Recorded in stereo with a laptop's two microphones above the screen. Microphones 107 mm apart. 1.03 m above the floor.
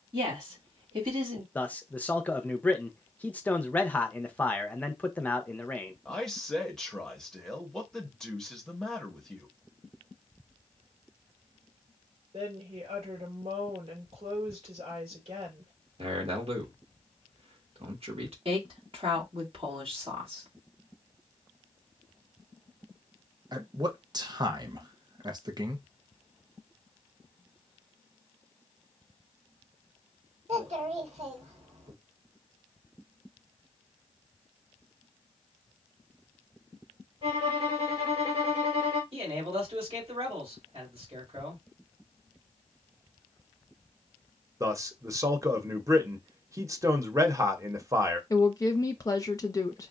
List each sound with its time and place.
0.1 s a woman speaking: 40° right (ahead or behind), 2.5 m
1.6 s a man speaking: 15° left (ahead or behind), 0.6 m
6.0 s a man speaking: 5° left (ahead or behind), 1.0 m
12.3 s a woman speaking: 55° right (ahead or behind), 3.5 m
16.0 s a man speaking: 60° right (ahead or behind), 1.5 m
18.4 s a woman speaking: 55° right (ahead or behind), 1.9 m
23.5 s a man speaking: 40° right (ahead or behind), 0.7 m
30.5 s a child speaking: 80° right, 1.5 m
37.2 s a violin: 60° right (ahead or behind), 3 m
39.1 s a man speaking: 50° right (ahead or behind), 3 m
44.6 s a man speaking: 30° right (ahead or behind), 0.9 m
48.3 s a woman speaking: 30° left (ahead or behind), 0.6 m